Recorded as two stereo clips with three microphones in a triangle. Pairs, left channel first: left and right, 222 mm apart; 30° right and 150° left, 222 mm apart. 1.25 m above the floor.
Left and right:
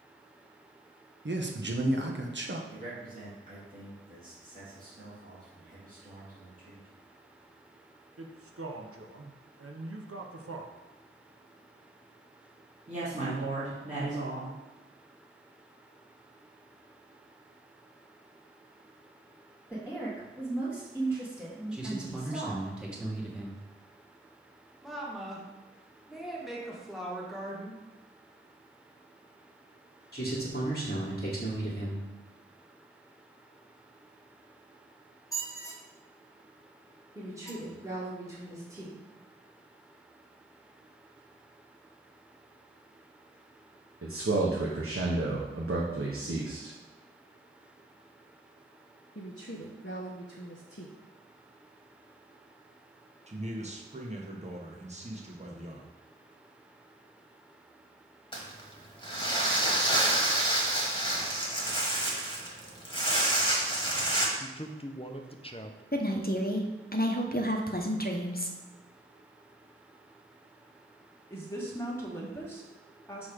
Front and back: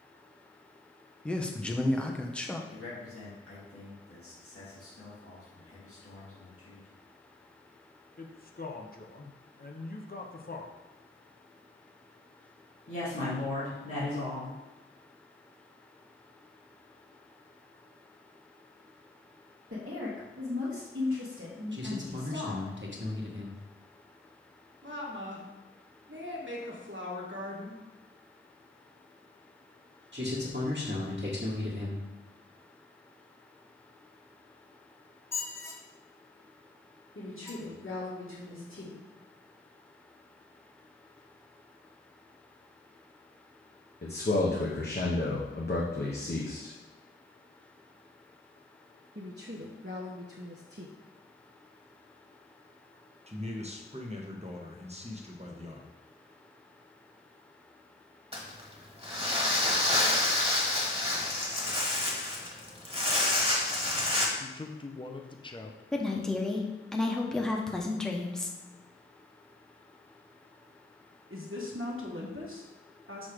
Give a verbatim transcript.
Yes, the Jiminy Aga shop. You represent, I think, the success of snowfalls from heavy storms on the tree. It's gone, John, and you've got the farm. Yes, my lord, that is all. But Eric was most interested in She sits upon her son and takes no heed of him. Mama, may I make a flower garden? She sits upon her stone and takes no heed of him. He retreated, growling between his teeth. It swelled to a crescendo, abruptly ceased. He retreated, growling between his teeth. She made a spring at her daughter and seized her by the arm. She took to one of the chapel. Good night, dearie, and I hope you'll have pleasant dreams. Is this Mount Olympus? Asked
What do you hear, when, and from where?
1.2 s a man speaking: 115° right, 0.8 m
2.7 s a man speaking: 40° right, 2.0 m
8.2 s a man speaking: 80° right, 0.9 m
12.9 s a woman speaking: 30° right, 2 m
19.7 s a woman speaking: 170° right, 1.2 m
21.7 s a man speaking: 175° right, 1.3 m
24.8 s a woman speaking: straight behind, 1.4 m
30.1 s a man speaking: 125° left, 1.4 m
35.3 s a squeak: 35° left, 0.7 m
37.1 s a woman speaking: 15° right, 1.8 m
44.0 s a man speaking: 75° right, 0.9 m
49.1 s a woman speaking: 120° left, 0.7 m
53.3 s a man speaking: 150° right, 1.0 m
58.3 s crumpling: 125° left, 1.1 m
64.4 s a man speaking: 30° left, 0.6 m
65.9 s a woman speaking: 55° left, 0.8 m
71.3 s a woman speaking: 170° left, 1.2 m